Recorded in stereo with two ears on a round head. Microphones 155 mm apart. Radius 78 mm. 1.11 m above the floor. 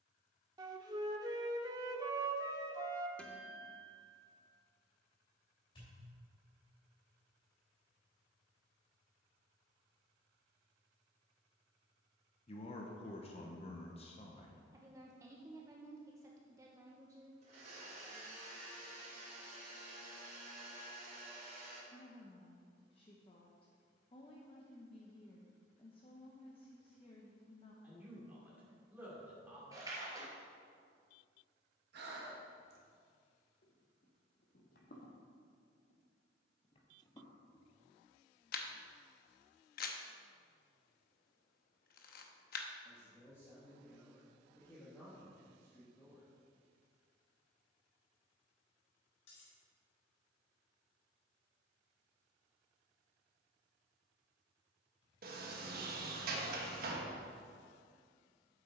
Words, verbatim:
You are, of course, on Bernard's side. Have you learned anything at Redmond except dead languages? Never mind, she thought. Only let him be here, and so long as he's here you can And die. you know it. Learn it, Mom. I still sounded down. It came a knocking at the street door.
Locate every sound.
0.6 s a flute: 20° right (ahead or behind), 0.7 m
3.2 s a guitar: 5° left (ahead or behind), 0.9 m
5.8 s a pop: 30° left (ahead or behind), 3.5 m
12.5 s a man speaking: 35° left (ahead or behind), 0.8 m
14.7 s a woman speaking: 20° right (ahead or behind), 0.8 m
17.4 s a blender: 45° right (ahead or behind), 3 m
21.9 s a woman speaking: 30° left (ahead or behind), 0.9 m
27.8 s a man speaking: 10° right (ahead or behind), 3 m
29.7 s a splash: 20° right (ahead or behind), 3.5 m
31.9 s breathing: 65° right (ahead or behind), 1.8 m
33.6 s footsteps: 60° left (ahead or behind), 2.5 m; by 37.7 s 10° left (ahead or behind), 1.1 m
38.5 s a camera shutter: 60° left (ahead or behind), 0.9 m
42.9 s a man speaking: 15° left (ahead or behind), 2 m
49.3 s cutlery clinking: 80° left, 3.5 m
55.2 s a sliding door: 60° right (ahead or behind), 1.3 m